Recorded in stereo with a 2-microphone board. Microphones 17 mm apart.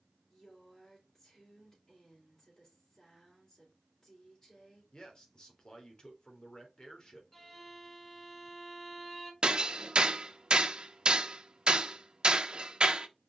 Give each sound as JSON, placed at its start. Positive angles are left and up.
{"t": 0.3, "sound": "a woman speaking", "side_deg": 35, "distance_m": 4.5}
{"t": 4.9, "sound": "a man speaking", "side_deg": 50, "distance_m": 2.5}
{"t": 7.3, "sound": "a violin", "side_deg": 20, "distance_m": 1.4}
{"t": 9.4, "sound": "hammering", "side_deg": -65, "distance_m": 0.8}